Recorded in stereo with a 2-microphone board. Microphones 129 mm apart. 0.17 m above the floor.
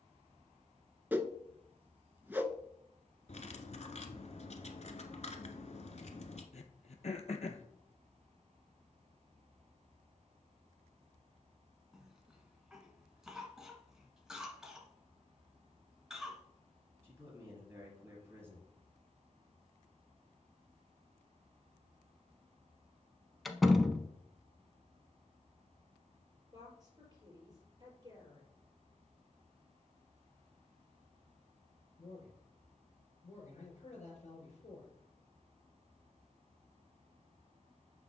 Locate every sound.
1.1 s a whoosh: 15° right (ahead or behind), 0.7 m
3.3 s cutlery clinking: 60° left (ahead or behind), 1.2 m
6.5 s throat clearing: 60° left (ahead or behind), 0.9 m
11.9 s a cough: 5° right (ahead or behind), 1.4 m
17.0 s a man speaking: 20° right (ahead or behind), 4 m
23.4 s a door slam: centre (ahead or behind), 0.8 m
26.5 s a woman speaking: 30° right (ahead or behind), 5 m
32.0 s a man speaking: 55° left (ahead or behind), 3.5 m